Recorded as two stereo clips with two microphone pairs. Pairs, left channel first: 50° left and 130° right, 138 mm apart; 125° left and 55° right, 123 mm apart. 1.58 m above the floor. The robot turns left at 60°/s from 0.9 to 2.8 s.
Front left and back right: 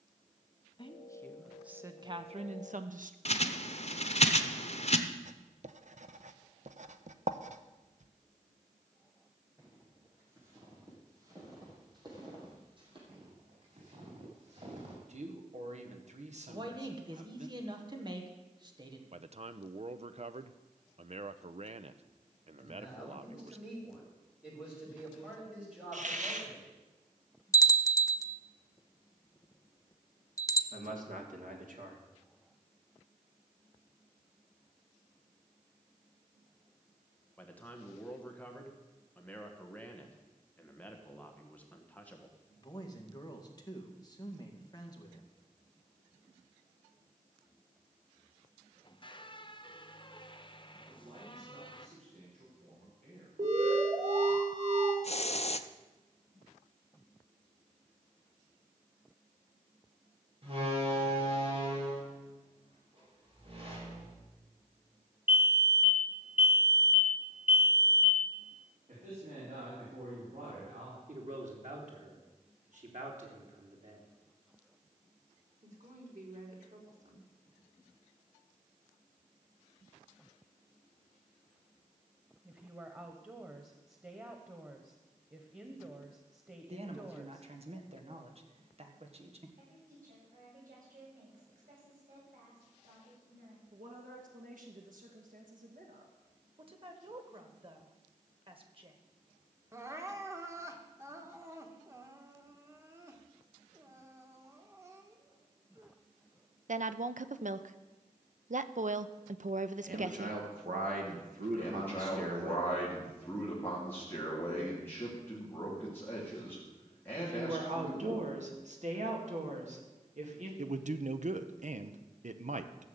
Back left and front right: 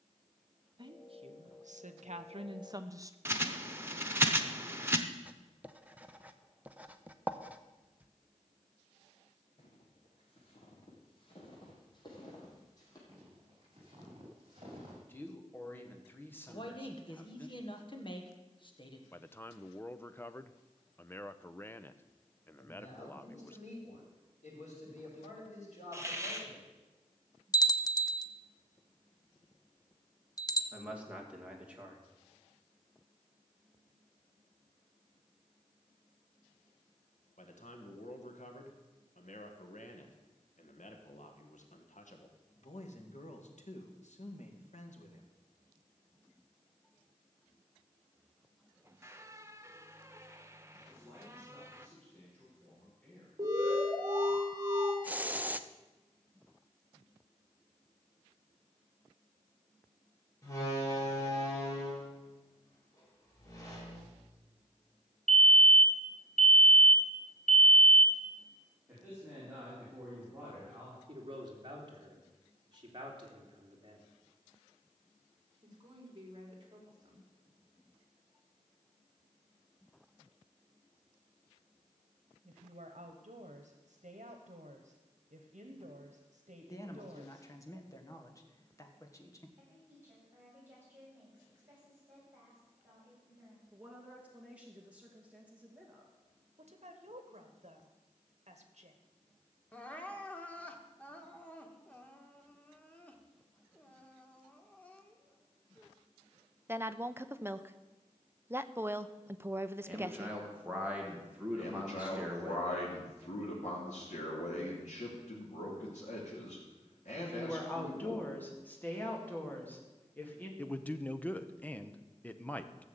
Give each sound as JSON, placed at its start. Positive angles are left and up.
{"t": 0.8, "sound": "a woman speaking", "azimuth_deg": 0, "distance_m": 0.9}
{"t": 3.2, "sound": "a bird", "azimuth_deg": 15, "distance_m": 0.8}
{"t": 5.2, "sound": "writing", "azimuth_deg": -130, "distance_m": 0.7}
{"t": 9.6, "sound": "footsteps", "azimuth_deg": 155, "distance_m": 5.0}
{"t": 13.1, "sound": "footsteps", "azimuth_deg": -100, "distance_m": 6.5}
{"t": 15.1, "sound": "a man speaking", "azimuth_deg": -160, "distance_m": 1.5}
{"t": 16.5, "sound": "a man speaking", "azimuth_deg": 175, "distance_m": 1.6}
{"t": 19.1, "sound": "a man speaking", "azimuth_deg": -165, "distance_m": 0.6}
{"t": 22.6, "sound": "a man speaking", "azimuth_deg": 145, "distance_m": 6.0}
{"t": 25.9, "sound": "a hiss", "azimuth_deg": -120, "distance_m": 1.2}
{"t": 27.5, "sound": "a bell", "azimuth_deg": 90, "distance_m": 0.6}
{"t": 30.7, "sound": "a man speaking", "azimuth_deg": -135, "distance_m": 2.5}
{"t": 37.4, "sound": "a man speaking", "azimuth_deg": 130, "distance_m": 1.5}
{"t": 42.5, "sound": "a man speaking", "azimuth_deg": 110, "distance_m": 2.0}
{"t": 48.8, "sound": "a squeak", "azimuth_deg": 10, "distance_m": 0.9}
{"t": 50.9, "sound": "a man speaking", "azimuth_deg": -155, "distance_m": 5.5}
{"t": 53.4, "sound": "an alarm", "azimuth_deg": -110, "distance_m": 6.0}
{"t": 55.0, "sound": "a hiss", "azimuth_deg": 20, "distance_m": 0.5}
{"t": 60.4, "sound": "a door slam", "azimuth_deg": -170, "distance_m": 3.5}
{"t": 65.3, "sound": "a fire alarm", "azimuth_deg": -60, "distance_m": 1.5}
{"t": 68.9, "sound": "a man speaking", "azimuth_deg": -130, "distance_m": 5.0}
{"t": 71.1, "sound": "a man speaking", "azimuth_deg": -105, "distance_m": 3.0}
{"t": 75.6, "sound": "a woman speaking", "azimuth_deg": -105, "distance_m": 3.5}
{"t": 82.5, "sound": "a woman speaking", "azimuth_deg": -60, "distance_m": 1.2}
{"t": 86.7, "sound": "a man speaking", "azimuth_deg": -170, "distance_m": 1.7}
{"t": 89.6, "sound": "a woman speaking", "azimuth_deg": -125, "distance_m": 8.0}
{"t": 93.7, "sound": "a woman speaking", "azimuth_deg": -135, "distance_m": 2.0}
{"t": 96.6, "sound": "a woman speaking", "azimuth_deg": -80, "distance_m": 1.7}
{"t": 99.7, "sound": "crying", "azimuth_deg": -170, "distance_m": 1.2}
{"t": 106.7, "sound": "a woman speaking", "azimuth_deg": -120, "distance_m": 0.6}
{"t": 109.9, "sound": "a man speaking", "azimuth_deg": -130, "distance_m": 1.6}
{"t": 111.6, "sound": "a man speaking", "azimuth_deg": 125, "distance_m": 2.5}
{"t": 117.2, "sound": "a woman speaking", "azimuth_deg": -160, "distance_m": 2.5}
{"t": 120.6, "sound": "a man speaking", "azimuth_deg": -155, "distance_m": 0.8}